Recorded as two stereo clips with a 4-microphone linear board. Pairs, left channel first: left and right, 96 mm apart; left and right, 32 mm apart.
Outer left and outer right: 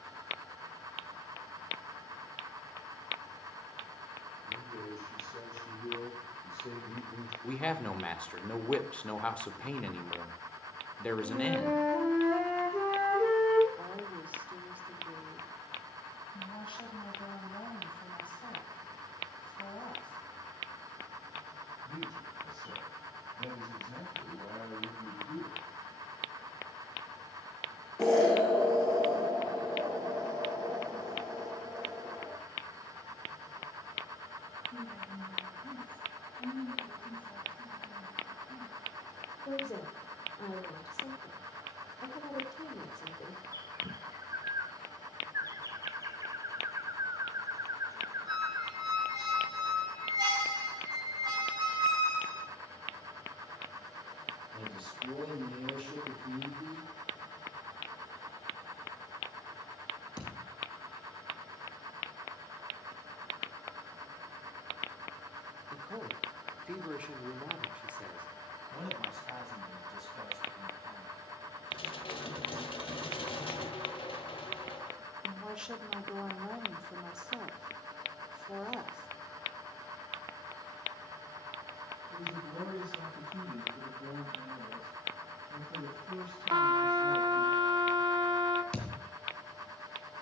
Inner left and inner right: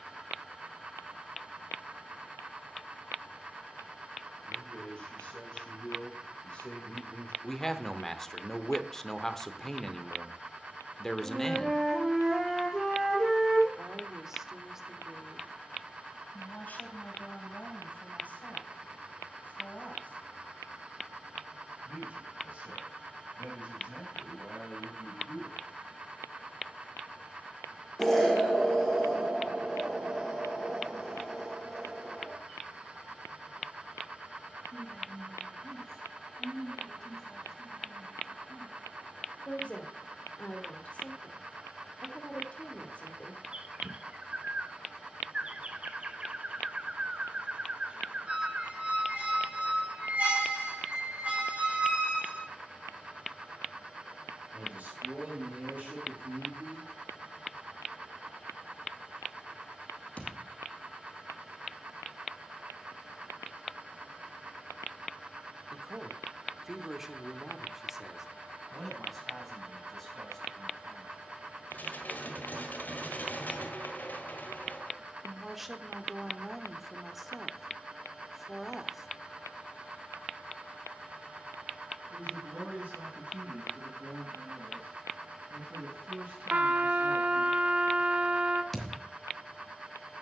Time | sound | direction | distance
4.5 | a man speaking | 20° left (ahead or behind) | 5 m
7.4 | a man speaking | 15° left (ahead or behind) | 0.8 m
11.2 | a flute | 5° right (ahead or behind) | 5 m
13.8 | a woman speaking | 15° right (ahead or behind) | 1.0 m
16.3 | a woman speaking | 55° left (ahead or behind) | 2.5 m
21.9 | a man speaking | 45° right (ahead or behind) | 2.5 m
28.0 | an explosion | 5° left (ahead or behind) | 4.5 m
34.7 | a woman speaking | 15° left (ahead or behind) | 2.5 m
39.5 | a woman speaking | 40° left (ahead or behind) | 1.2 m
43.5 | a bird | 40° right (ahead or behind) | 0.9 m
48.3 | a squeak | 45° right (ahead or behind) | 3 m
54.5 | a man speaking | 55° right (ahead or behind) | 6 m
60.2 | a thud | 45° left (ahead or behind) | 2.5 m
65.7 | a man speaking | 10° right (ahead or behind) | 0.9 m
68.7 | a man speaking | 5° right (ahead or behind) | 4 m
71.7 | dishes clattering | 65° left (ahead or behind) | 1.4 m
75.2 | a woman speaking | 5° right (ahead or behind) | 0.8 m
82.1 | a man speaking | 45° right (ahead or behind) | 6 m
86.5 | a trumpet | 50° right (ahead or behind) | 0.8 m
88.7 | a thud | 10° left (ahead or behind) | 1.5 m